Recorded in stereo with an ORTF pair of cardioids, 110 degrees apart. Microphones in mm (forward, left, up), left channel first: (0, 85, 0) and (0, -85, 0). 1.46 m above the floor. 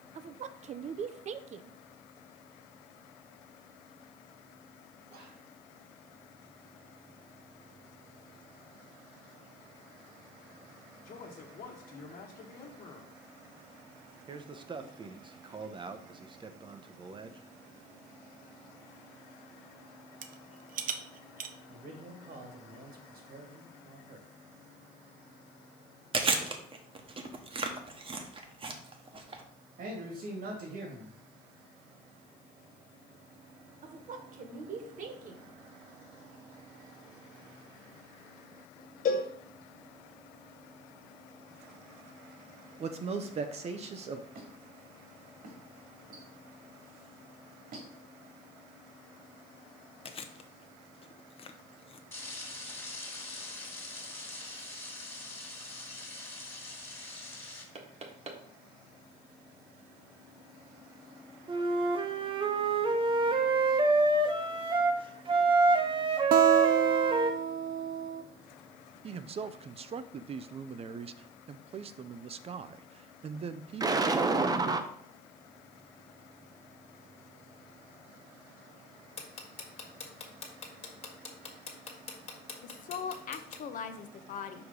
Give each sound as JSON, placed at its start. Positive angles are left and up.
{"t": 0.1, "sound": "a woman speaking", "azimuth_deg": -45, "distance_m": 0.6}
{"t": 5.1, "sound": "whispering", "azimuth_deg": -70, "distance_m": 2.5}
{"t": 11.1, "sound": "a man speaking", "azimuth_deg": 50, "distance_m": 1.3}
{"t": 14.3, "sound": "a man speaking", "azimuth_deg": -30, "distance_m": 0.8}
{"t": 20.2, "sound": "a rattle", "azimuth_deg": -55, "distance_m": 0.8}
{"t": 21.7, "sound": "a man speaking", "azimuth_deg": -70, "distance_m": 2.0}
{"t": 26.1, "sound": "chewing", "azimuth_deg": -35, "distance_m": 1.2}
{"t": 29.8, "sound": "a man speaking", "azimuth_deg": -65, "distance_m": 2.0}
{"t": 33.8, "sound": "a woman speaking", "azimuth_deg": -50, "distance_m": 1.6}
{"t": 39.0, "sound": "a cowbell", "azimuth_deg": 55, "distance_m": 1.2}
{"t": 42.8, "sound": "a man speaking", "azimuth_deg": -40, "distance_m": 0.7}
{"t": 44.4, "sound": "a squeak", "azimuth_deg": -65, "distance_m": 2.0}
{"t": 50.0, "sound": "chewing", "azimuth_deg": 35, "distance_m": 0.9}
{"t": 52.1, "sound": "frying", "azimuth_deg": 15, "distance_m": 2.0}
{"t": 57.8, "sound": "knocking", "azimuth_deg": -45, "distance_m": 1.4}
{"t": 61.5, "sound": "a flute", "azimuth_deg": -30, "distance_m": 0.8}
{"t": 66.3, "sound": "a guitar", "azimuth_deg": -60, "distance_m": 0.5}
{"t": 69.0, "sound": "a man speaking", "azimuth_deg": -40, "distance_m": 0.5}
{"t": 73.8, "sound": "an explosion", "azimuth_deg": -25, "distance_m": 0.7}
{"t": 79.2, "sound": "ticking", "azimuth_deg": 40, "distance_m": 1.7}
{"t": 82.6, "sound": "a woman speaking", "azimuth_deg": 55, "distance_m": 0.8}